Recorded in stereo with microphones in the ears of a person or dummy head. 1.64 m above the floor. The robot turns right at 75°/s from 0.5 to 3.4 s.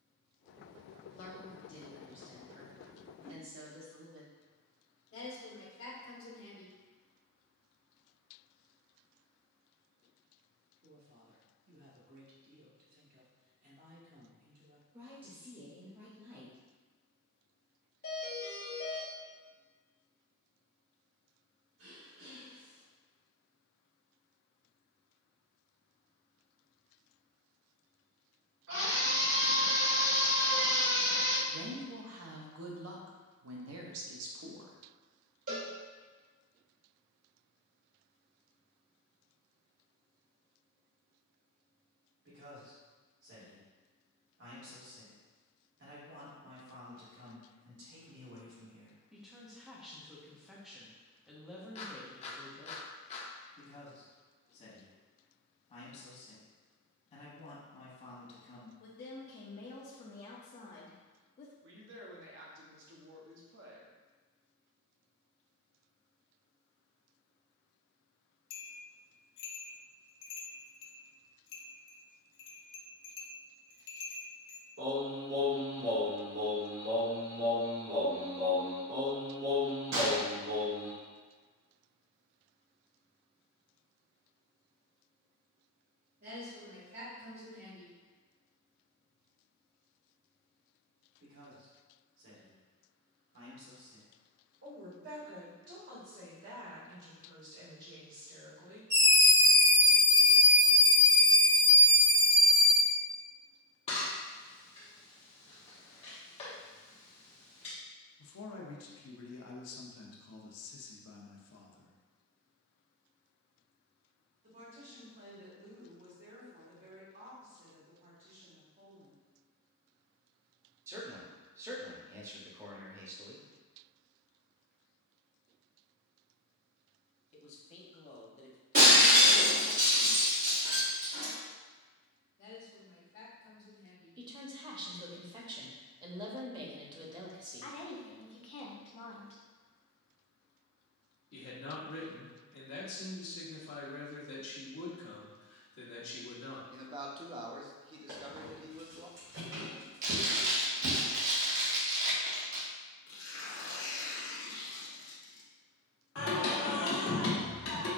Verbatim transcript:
Clark didn't understand her, and so does Linda. That is where my fact comes in handy. Poor father, you have a great deal to think of, and I come into the ride to see it in the right light. Then you will have good luck when theirs is poor. Because, said he, I am so sick, and I want my father to come and take me away from here. He turns hash into a confection, and leaven and bacon into a dough. Because, said he, I am so sick, and I want my father to come. With them came mails from the outside. With Were you there when they acted Mister Wortley's play? Boom, boom, boom, boom, boom, boom, boom, boom, boom, boom, boom. That is where my cat comes in handy. Because, said he, I am so sick. Oh, Rebecca, don't say that, interposed Emma Jane hysterically. Before I reached puberty, I was sometimes called a sissy by my father. The partition plan at Lulu was therefore the very opposite of the partition of Poland. Certainly, certainly, answered the coroner hastily. It was faint glow, but it... That is when my fat comes in handy. He turns hash into a confection, and liver and bacon into a delicacy. Add anything if you can't mind. He had not written, and that seemed to signify rather that she would come than that she would not. In about two hours, he discovered that he was wrong.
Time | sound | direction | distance
1.1 | a woman speaking | 110° left | 1.1 m
3.2 | a giggle | 70° left (ahead or behind) | 1.5 m
5.1 | a woman speaking | 75° left (ahead or behind) | 1.3 m
10.8 | a man speaking | 55° right (ahead or behind) | 1.6 m
14.9 | a woman speaking | 20° right (ahead or behind) | 0.7 m
18.0 | a doorbell | 50° left (ahead or behind) | 1.6 m
21.8 | throat clearing | 75° right (ahead or behind) | 2.0 m
28.7 | a scream | 80° right | 1.9 m
31.5 | a woman speaking | 80° right | 0.7 m
35.5 | a cowbell | 75° right (ahead or behind) | 1.7 m
42.2 | a man speaking | 55° right (ahead or behind) | 1.8 m
49.1 | a woman speaking | centre (ahead or behind) | 0.6 m
51.8 | a clap | 35° left (ahead or behind) | 0.6 m
53.6 | a man speaking | 40° left (ahead or behind) | 1.2 m
58.8 | a woman speaking | 40° left (ahead or behind) | 0.6 m
61.6 | a woman speaking | 70° right (ahead or behind) | 0.8 m
68.5 | a bell | 65° left (ahead or behind) | 0.7 m
74.8 | singing | 65° right (ahead or behind) | 1.7 m
79.9 | a gunshot | 65° right (ahead or behind) | 0.7 m
86.2 | a woman speaking | 40° right (ahead or behind) | 1.5 m
91.2 | a man speaking | 70° right (ahead or behind) | 1.3 m
94.6 | a woman speaking | 55° right (ahead or behind) | 1.8 m
98.9 | a scream | 50° right (ahead or behind) | 1.7 m
103.9 | a camera shutter | 30° left (ahead or behind) | 1.1 m
108.2 | a man speaking | 80° left | 0.8 m
114.4 | a woman speaking | 45° right (ahead or behind) | 1.5 m
120.9 | a man speaking | 15° right (ahead or behind) | 0.7 m
127.3 | a man speaking | 35° left (ahead or behind) | 1.0 m
128.7 | breaking glass | 45° right (ahead or behind) | 1.4 m
132.4 | a woman speaking | 60° left (ahead or behind) | 1.4 m
134.2 | a woman speaking | 25° right (ahead or behind) | 0.8 m
137.6 | a woman speaking | 35° left (ahead or behind) | 0.6 m
141.3 | a man speaking | 65° left (ahead or behind) | 1.2 m
146.7 | a man speaking | 30° right (ahead or behind) | 0.6 m
148.1 | a squeak | 60° right (ahead or behind) | 1.1 m
150.0 | chewing | 45° right (ahead or behind) | 0.8 m
153.1 | tearing paper | 65° left (ahead or behind) | 0.9 m
156.2 | singing | 75° left (ahead or behind) | 1.2 m